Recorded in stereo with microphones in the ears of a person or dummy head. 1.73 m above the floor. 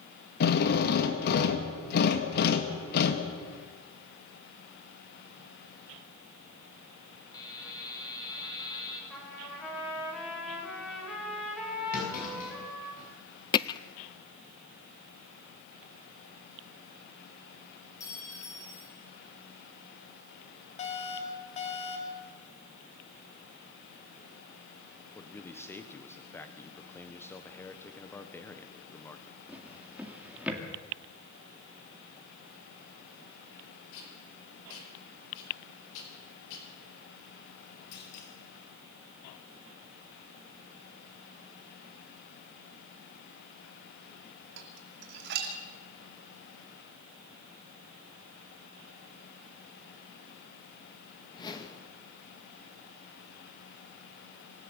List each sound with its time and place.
0.4 s a drill: 55° left (ahead or behind), 2 m
7.3 s a buzzer: 20° left (ahead or behind), 5.5 m
9.1 s a trumpet: centre (ahead or behind), 5.5 m
11.9 s a clunk: 45° left (ahead or behind), 6.5 m
13.5 s hammering: 25° left (ahead or behind), 0.6 m
18.0 s a clink: 15° left (ahead or behind), 4.5 m
20.8 s an alarm: 40° left (ahead or behind), 2.5 m
25.1 s a man speaking: 15° left (ahead or behind), 1.5 m
29.5 s a drawer: 10° right (ahead or behind), 2.5 m
33.9 s tape being pulled: 75° left (ahead or behind), 4 m
37.9 s a clunk: 60° left (ahead or behind), 5 m
44.6 s dishes clattering: 55° right (ahead or behind), 2.5 m
51.3 s a whoosh: 20° left (ahead or behind), 2 m